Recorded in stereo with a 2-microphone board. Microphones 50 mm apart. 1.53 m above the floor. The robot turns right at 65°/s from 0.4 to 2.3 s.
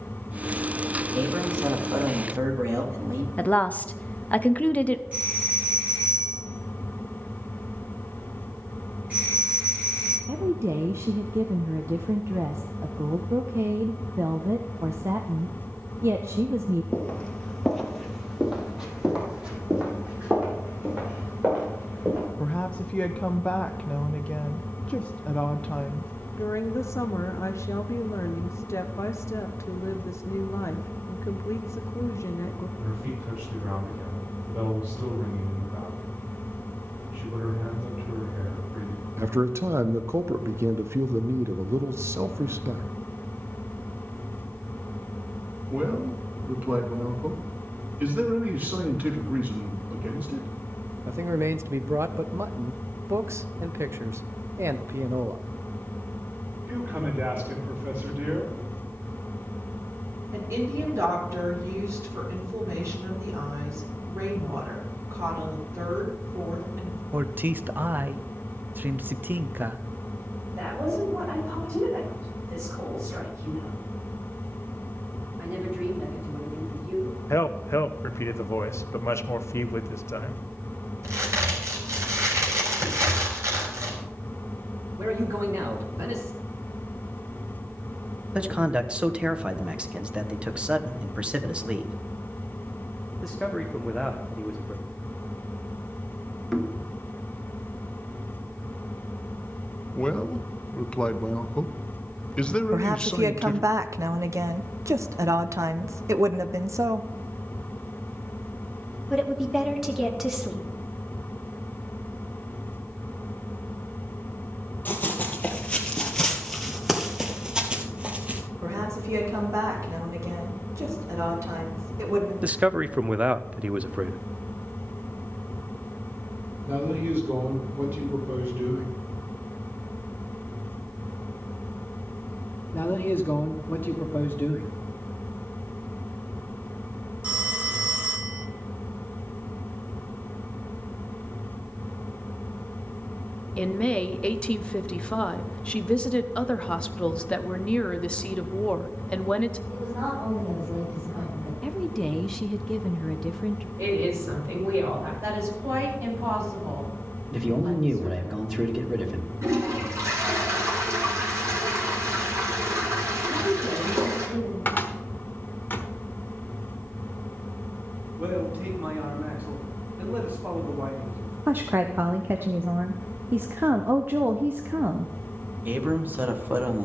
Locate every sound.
1.1 s a man speaking: 155° right, 2.5 m; by 3.3 s 80° right, 2.5 m
3.4 s a woman speaking: 30° left (ahead or behind), 0.8 m
5.1 s a doorbell: 30° right (ahead or behind), 3.5 m
10.3 s a woman speaking: 65° right (ahead or behind), 0.8 m
16.9 s footsteps: 30° left (ahead or behind), 1.9 m; by 22.2 s 35° right (ahead or behind), 7.5 m
22.4 s a woman speaking: 20° left (ahead or behind), 0.6 m
26.4 s a woman speaking: 75° left (ahead or behind), 0.8 m
32.8 s a man speaking: 35° right (ahead or behind), 8 m
39.2 s a man speaking: 65° right (ahead or behind), 0.8 m
45.7 s a man speaking: 35° right (ahead or behind), 2.5 m
51.0 s a man speaking: 60° right (ahead or behind), 0.7 m
56.7 s a man speaking: 45° right (ahead or behind), 3.5 m
60.3 s a woman speaking: 65° right (ahead or behind), 5.5 m
67.1 s a man speaking: 40° right (ahead or behind), 0.7 m
70.5 s a woman speaking: 60° right (ahead or behind), 7.5 m
75.4 s a woman speaking: 40° right (ahead or behind), 7 m
77.3 s a man speaking: 65° left (ahead or behind), 0.8 m
81.0 s a crack: 75° right (ahead or behind), 4 m
85.0 s a man speaking: 80° right, 2.5 m
88.3 s a man speaking: 25° right (ahead or behind), 1.0 m
93.2 s a man speaking: centre (ahead or behind), 1.0 m
96.5 s knocking: centre (ahead or behind), 1.6 m
100.0 s a man speaking: 20° left (ahead or behind), 0.9 m
102.7 s a woman speaking: 90° right, 0.8 m
109.1 s a woman speaking: 5° right (ahead or behind), 2.5 m
114.8 s running footsteps: 35° left (ahead or behind), 1.9 m; by 118.4 s 30° right (ahead or behind), 1.9 m
118.6 s a woman speaking: 85° right, 3 m
122.4 s a man speaking: 30° right (ahead or behind), 0.5 m
126.7 s a man speaking: 40° right (ahead or behind), 4.5 m
132.7 s a man speaking: 40° left (ahead or behind), 1.1 m
137.2 s a phone ringing: 25° right (ahead or behind), 2.0 m
143.6 s a woman speaking: 25° left (ahead or behind), 0.9 m
149.7 s a woman speaking: 30° right (ahead or behind), 6.5 m
151.6 s a woman speaking: 5° left (ahead or behind), 0.6 m
153.8 s a woman speaking: 65° right (ahead or behind), 7.5 m
155.2 s a woman speaking: 65° right (ahead or behind), 8.5 m
157.3 s a man speaking: 15° right (ahead or behind), 2.0 m
159.4 s a toilet flushing: 80° right, 4 m
163.3 s a woman speaking: 80° right, 6 m
164.7 s a cupboard door: 35° left (ahead or behind), 1.4 m
168.2 s a man speaking: 35° right (ahead or behind), 2.5 m
171.5 s a woman speaking: 45° right (ahead or behind), 0.7 m
175.7 s a man speaking: 40° right (ahead or behind), 1.4 m